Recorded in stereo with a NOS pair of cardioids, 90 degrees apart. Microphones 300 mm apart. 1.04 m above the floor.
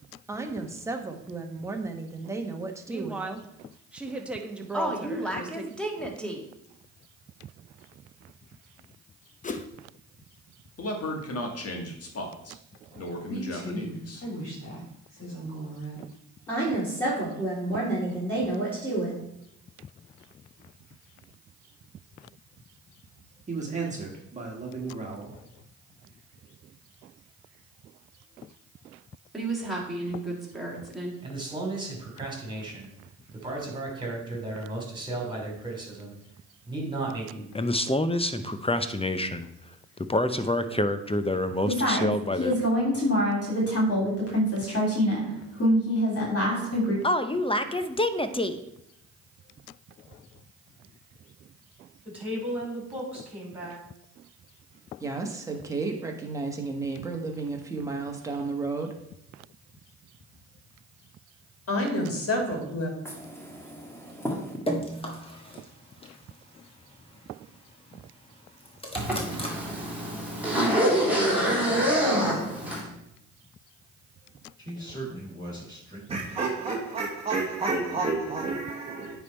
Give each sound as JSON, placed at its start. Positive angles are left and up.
{"t": 0.3, "sound": "a woman speaking", "azimuth_deg": -10, "distance_m": 1.1}
{"t": 2.9, "sound": "a woman speaking", "azimuth_deg": -5, "distance_m": 1.2}
{"t": 4.7, "sound": "a woman speaking", "azimuth_deg": 5, "distance_m": 1.7}
{"t": 9.4, "sound": "a whoosh", "azimuth_deg": 25, "distance_m": 0.7}
{"t": 10.8, "sound": "a man speaking", "azimuth_deg": 50, "distance_m": 1.6}
{"t": 13.3, "sound": "a woman speaking", "azimuth_deg": 45, "distance_m": 3.0}
{"t": 16.5, "sound": "a woman speaking", "azimuth_deg": 5, "distance_m": 3.0}
{"t": 23.5, "sound": "a man speaking", "azimuth_deg": -25, "distance_m": 1.6}
{"t": 29.3, "sound": "a woman speaking", "azimuth_deg": 0, "distance_m": 3.0}
{"t": 31.2, "sound": "a man speaking", "azimuth_deg": -15, "distance_m": 2.5}
{"t": 37.5, "sound": "a man speaking", "azimuth_deg": 20, "distance_m": 0.6}
{"t": 41.7, "sound": "a woman speaking", "azimuth_deg": 50, "distance_m": 2.5}
{"t": 47.0, "sound": "a woman speaking", "azimuth_deg": 20, "distance_m": 0.5}
{"t": 52.0, "sound": "a woman speaking", "azimuth_deg": -5, "distance_m": 4.0}
{"t": 55.0, "sound": "a woman speaking", "azimuth_deg": -10, "distance_m": 1.4}
{"t": 61.7, "sound": "a woman speaking", "azimuth_deg": 50, "distance_m": 2.5}
{"t": 63.0, "sound": "knocking", "azimuth_deg": 10, "distance_m": 1.4}
{"t": 64.7, "sound": "dripping", "azimuth_deg": 20, "distance_m": 1.3}
{"t": 69.0, "sound": "a zipper", "azimuth_deg": -5, "distance_m": 2.5}
{"t": 74.6, "sound": "a man speaking", "azimuth_deg": 15, "distance_m": 4.0}
{"t": 76.1, "sound": "laughter", "azimuth_deg": -20, "distance_m": 1.2}